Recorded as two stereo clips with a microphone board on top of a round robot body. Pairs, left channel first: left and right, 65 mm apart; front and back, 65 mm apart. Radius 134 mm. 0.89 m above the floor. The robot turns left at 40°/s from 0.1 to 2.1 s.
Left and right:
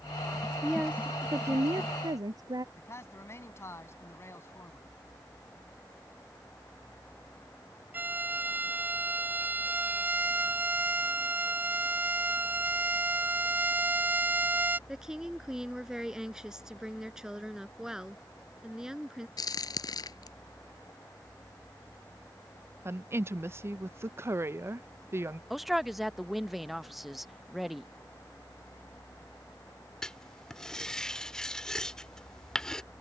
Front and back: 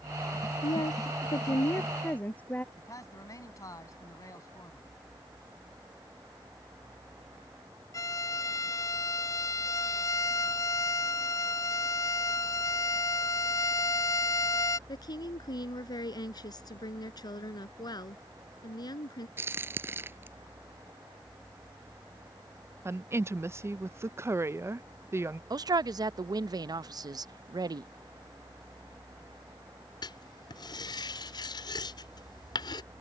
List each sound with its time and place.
0.6 s a woman speaking: 5° right; by 2.6 s 65° right
2.8 s a man speaking: 40° left
7.9 s a violin: 30° right
14.9 s a woman speaking: 10° right
19.4 s a crack: 120° left
22.9 s a woman speaking: 135° right
25.5 s a man speaking: straight behind
30.0 s writing: 10° left